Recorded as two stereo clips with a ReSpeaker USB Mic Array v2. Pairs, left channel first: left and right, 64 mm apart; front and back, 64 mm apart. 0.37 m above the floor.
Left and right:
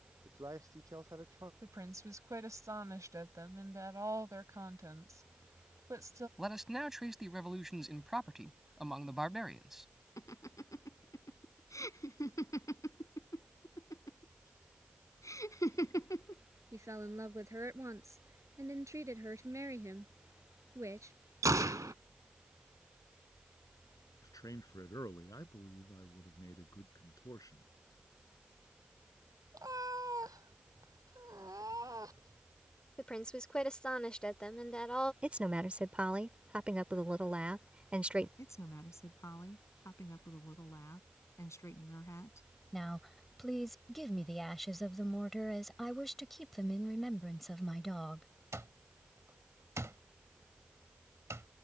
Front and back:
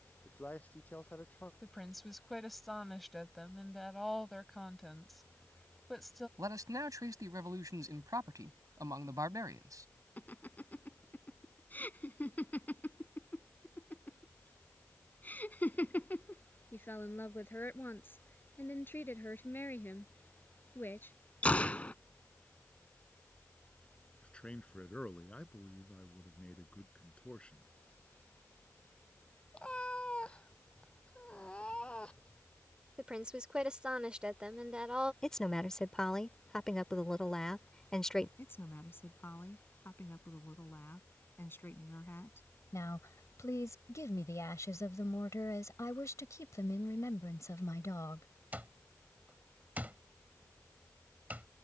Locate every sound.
0.2 s a man speaking: 65° right
1.6 s a woman speaking: 85° right
6.4 s a man speaking: 175° right
10.2 s laughter: 65° left
16.7 s a woman speaking: 55° right
21.4 s a gunshot: 65° right
24.2 s a man speaking: 75° left
29.5 s a cat meowing: 70° right
33.0 s a woman speaking: 135° left
35.2 s a woman speaking: 65° right
38.4 s a woman speaking: 55° left
42.7 s a woman speaking: 5° left
48.5 s an alarm clock: 120° right